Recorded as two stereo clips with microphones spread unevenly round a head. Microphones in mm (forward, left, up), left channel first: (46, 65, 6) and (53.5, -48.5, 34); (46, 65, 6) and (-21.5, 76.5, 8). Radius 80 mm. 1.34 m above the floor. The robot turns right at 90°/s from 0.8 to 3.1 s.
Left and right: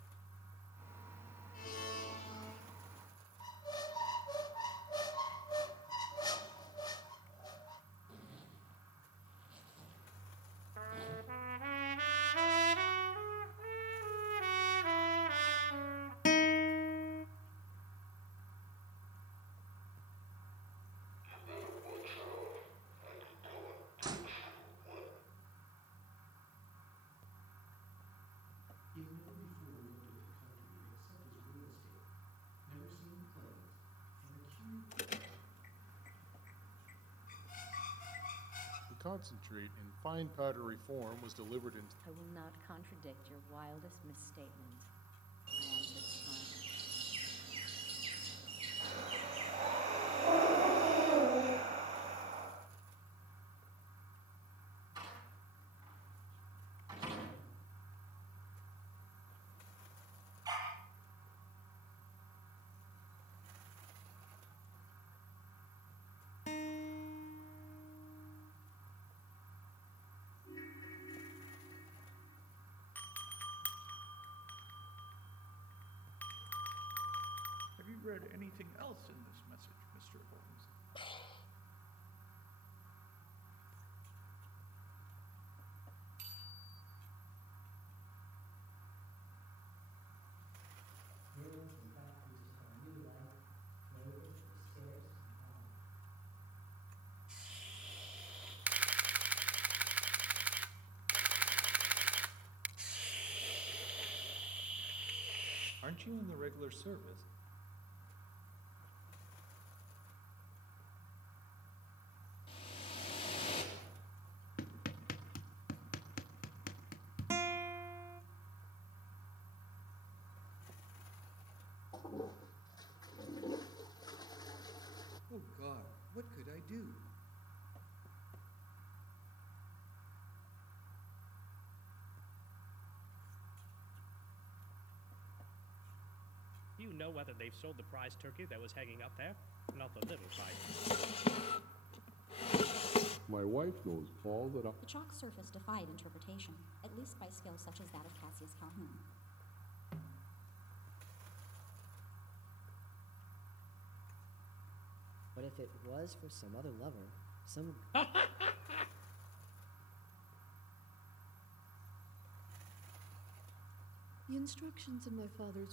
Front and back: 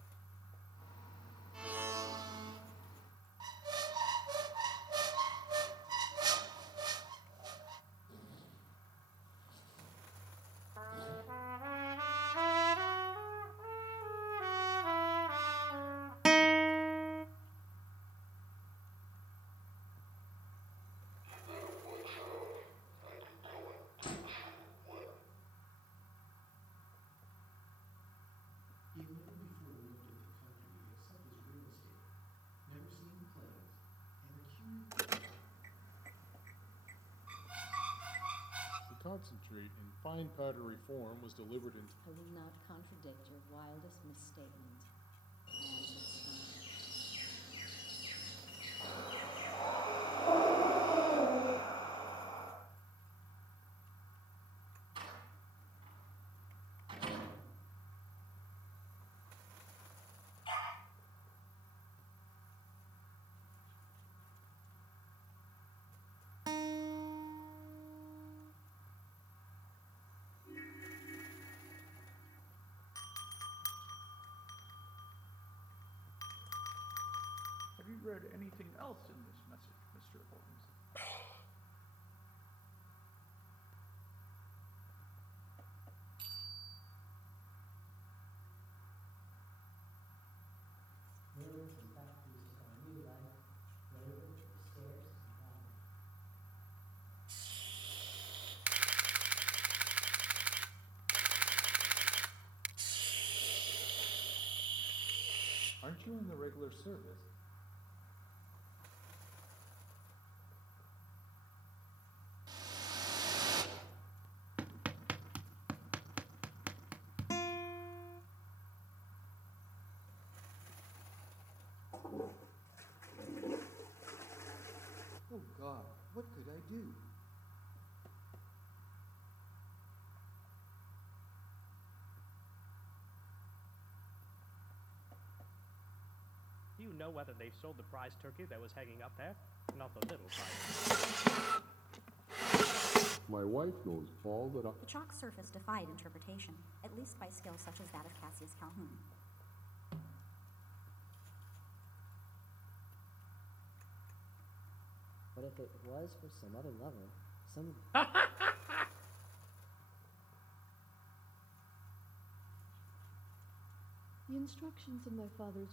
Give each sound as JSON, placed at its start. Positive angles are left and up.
{"t": 1.5, "sound": "a blender", "azimuth_deg": 90, "distance_m": 2.5}
{"t": 3.4, "sound": "a squeak", "azimuth_deg": 165, "distance_m": 0.6}
{"t": 8.1, "sound": "a zipper", "azimuth_deg": -5, "distance_m": 9.5}
{"t": 10.8, "sound": "a trumpet", "azimuth_deg": -125, "distance_m": 1.3}
{"t": 16.2, "sound": "a guitar", "azimuth_deg": 90, "distance_m": 1.3}
{"t": 21.2, "sound": "laughter", "azimuth_deg": -140, "distance_m": 9.0}
{"t": 24.0, "sound": "a door slam", "azimuth_deg": -35, "distance_m": 1.1}
{"t": 28.9, "sound": "a man speaking", "azimuth_deg": -140, "distance_m": 9.5}
{"t": 34.9, "sound": "an alarm", "azimuth_deg": 120, "distance_m": 2.0}
{"t": 37.3, "sound": "a squeak", "azimuth_deg": 95, "distance_m": 9.5}
{"t": 38.9, "sound": "a man speaking", "azimuth_deg": -35, "distance_m": 0.8}
{"t": 42.0, "sound": "a woman speaking", "azimuth_deg": -10, "distance_m": 2.0}
{"t": 45.5, "sound": "a bird", "azimuth_deg": -50, "distance_m": 7.0}
{"t": 48.8, "sound": "breathing", "azimuth_deg": -65, "distance_m": 8.0}
{"t": 55.0, "sound": "a door slam", "azimuth_deg": -155, "distance_m": 10.0}
{"t": 60.5, "sound": "a dog barking", "azimuth_deg": -30, "distance_m": 8.0}
{"t": 66.5, "sound": "a guitar", "azimuth_deg": 140, "distance_m": 1.0}
{"t": 70.4, "sound": "a ringtone", "azimuth_deg": 35, "distance_m": 4.5}
{"t": 73.0, "sound": "a doorbell", "azimuth_deg": 20, "distance_m": 3.0}
{"t": 77.8, "sound": "a man speaking", "azimuth_deg": -95, "distance_m": 1.9}
{"t": 81.0, "sound": "breathing", "azimuth_deg": 45, "distance_m": 1.7}
{"t": 86.2, "sound": "a bicycle bell", "azimuth_deg": -135, "distance_m": 9.0}
{"t": 91.3, "sound": "a man speaking", "azimuth_deg": -105, "distance_m": 7.0}
{"t": 97.3, "sound": "a hiss", "azimuth_deg": -170, "distance_m": 3.5}
{"t": 98.7, "sound": "a camera shutter", "azimuth_deg": -130, "distance_m": 0.6}
{"t": 102.8, "sound": "a hiss", "azimuth_deg": -175, "distance_m": 2.0}
{"t": 105.8, "sound": "a man speaking", "azimuth_deg": -65, "distance_m": 1.9}
{"t": 112.5, "sound": "a whoosh", "azimuth_deg": 150, "distance_m": 3.5}
{"t": 114.6, "sound": "hammering", "azimuth_deg": 100, "distance_m": 1.4}
{"t": 117.3, "sound": "a guitar", "azimuth_deg": -45, "distance_m": 0.8}
{"t": 121.9, "sound": "a toilet flushing", "azimuth_deg": 40, "distance_m": 0.8}
{"t": 125.3, "sound": "a man speaking", "azimuth_deg": -125, "distance_m": 1.5}
{"t": 136.8, "sound": "a man speaking", "azimuth_deg": -105, "distance_m": 0.5}
{"t": 139.7, "sound": "a drawer", "azimuth_deg": 85, "distance_m": 0.6}
{"t": 143.3, "sound": "a man speaking", "azimuth_deg": -140, "distance_m": 0.6}
{"t": 144.8, "sound": "a woman speaking", "azimuth_deg": 50, "distance_m": 1.7}
{"t": 149.9, "sound": "a snare drum", "azimuth_deg": 180, "distance_m": 1.3}
{"t": 155.4, "sound": "a man speaking", "azimuth_deg": -70, "distance_m": 0.8}
{"t": 157.9, "sound": "laughter", "azimuth_deg": 60, "distance_m": 1.0}
{"t": 164.3, "sound": "a woman speaking", "azimuth_deg": -105, "distance_m": 0.8}